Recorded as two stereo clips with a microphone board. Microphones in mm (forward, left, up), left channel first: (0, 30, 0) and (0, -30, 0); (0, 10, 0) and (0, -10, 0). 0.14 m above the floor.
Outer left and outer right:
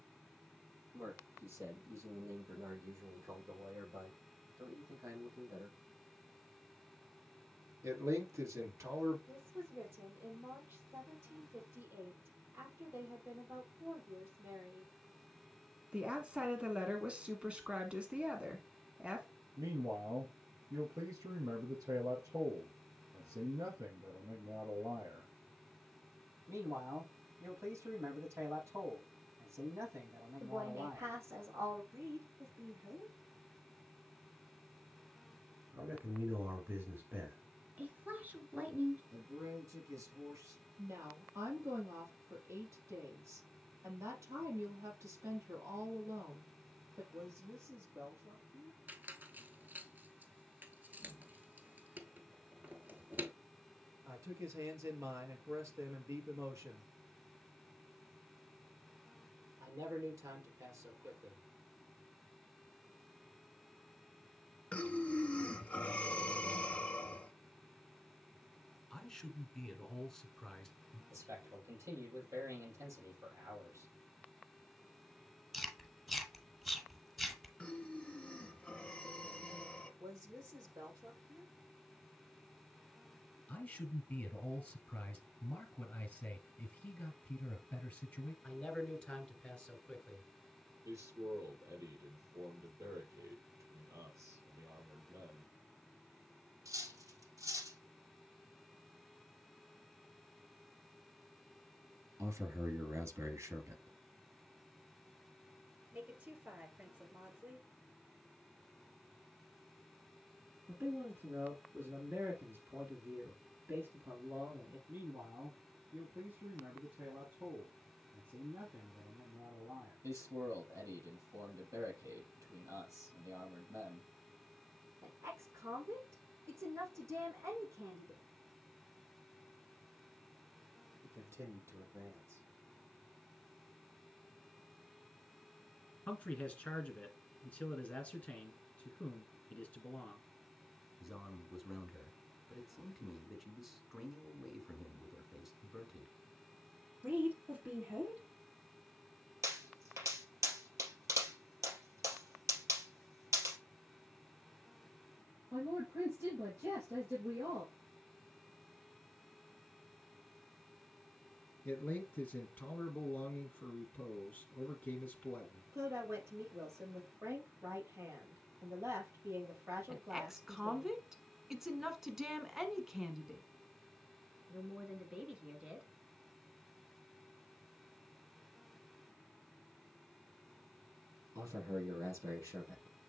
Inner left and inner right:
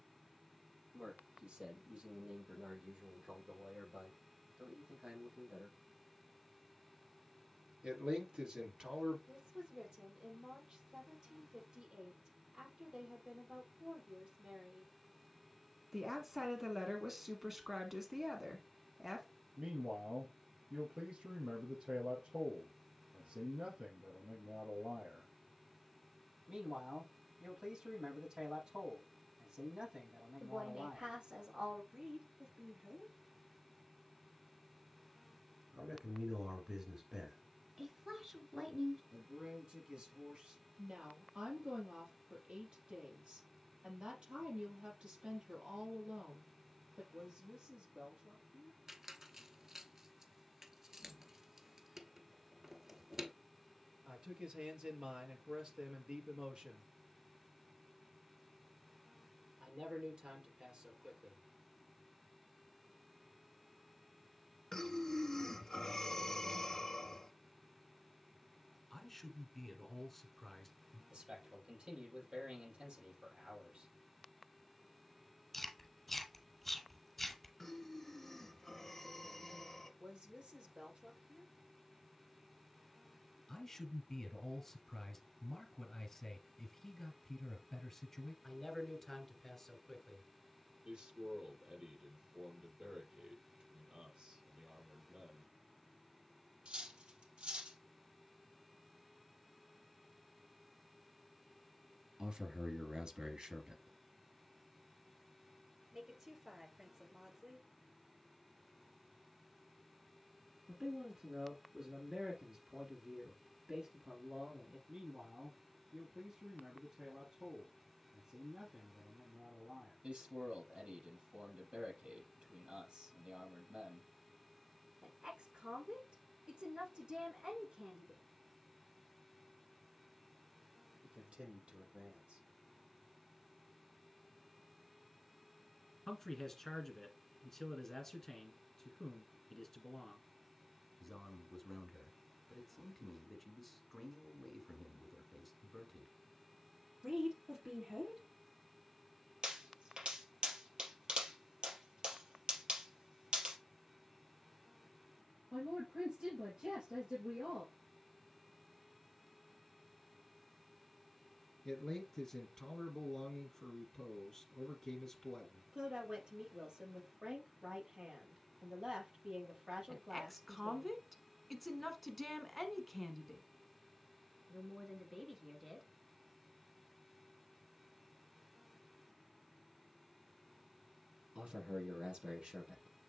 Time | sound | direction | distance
0.9 | a man speaking | 55° right (ahead or behind) | 3.5 m
7.8 | a man speaking | 60° right (ahead or behind) | 3 m
9.3 | a woman speaking | 50° right (ahead or behind) | 3.5 m
15.9 | a woman speaking | 20° right (ahead or behind) | 1.3 m
19.6 | a man speaking | 70° right (ahead or behind) | 5 m
26.5 | a man speaking | 55° right (ahead or behind) | 5 m
30.4 | a woman speaking | 60° right (ahead or behind) | 5 m
31.9 | a woman speaking | 55° right (ahead or behind) | 3 m
35.7 | a man speaking | 35° right (ahead or behind) | 2 m
37.8 | a woman speaking | 30° right (ahead or behind) | 2.0 m
39.1 | a man speaking | 60° right (ahead or behind) | 3.5 m
40.8 | a woman speaking | 60° right (ahead or behind) | 4 m
47.1 | a woman speaking | 55° right (ahead or behind) | 4 m
48.9 | a squeak | 30° right (ahead or behind) | 0.9 m
54.0 | a man speaking | 55° right (ahead or behind) | 2.5 m
59.6 | a man speaking | 60° right (ahead or behind) | 3.5 m
64.7 | breathing | 20° left (ahead or behind) | 0.9 m
68.9 | a man speaking | 10° left (ahead or behind) | 1.3 m
71.1 | a man speaking | 60° right (ahead or behind) | 5.5 m
75.5 | chewing | centre (ahead or behind) | 1.3 m
77.6 | breathing | 15° left (ahead or behind) | 1.8 m
80.0 | a woman speaking | 70° right (ahead or behind) | 5 m
83.5 | a man speaking | 20° left (ahead or behind) | 2 m
88.4 | a man speaking | 15° left (ahead or behind) | 2 m
90.8 | a man speaking | 65° right (ahead or behind) | 4.5 m
96.7 | cutlery clinking | 75° right (ahead or behind) | 2 m
102.2 | a man speaking | 55° right (ahead or behind) | 2.5 m
105.9 | a woman speaking | 30° right (ahead or behind) | 2.5 m
110.7 | a man speaking | 45° right (ahead or behind) | 1.6 m
114.9 | a man speaking | 35° right (ahead or behind) | 3 m
120.0 | a man speaking | 70° right (ahead or behind) | 5 m
125.0 | a woman speaking | 55° right (ahead or behind) | 6 m
131.0 | a man speaking | 55° right (ahead or behind) | 5 m
136.1 | a man speaking | 25° left (ahead or behind) | 1.9 m
141.0 | a man speaking | centre (ahead or behind) | 1.3 m
147.0 | a woman speaking | 40° right (ahead or behind) | 2.5 m
149.4 | a pop | 60° right (ahead or behind) | 3 m
155.5 | a woman speaking | 55° right (ahead or behind) | 3 m
161.7 | a man speaking | 25° left (ahead or behind) | 1.8 m
165.7 | a woman speaking | 55° right (ahead or behind) | 4 m
169.9 | a woman speaking | 5° right (ahead or behind) | 1.1 m
174.5 | a woman speaking | 15° right (ahead or behind) | 1.4 m
181.3 | a man speaking | 70° right (ahead or behind) | 5.5 m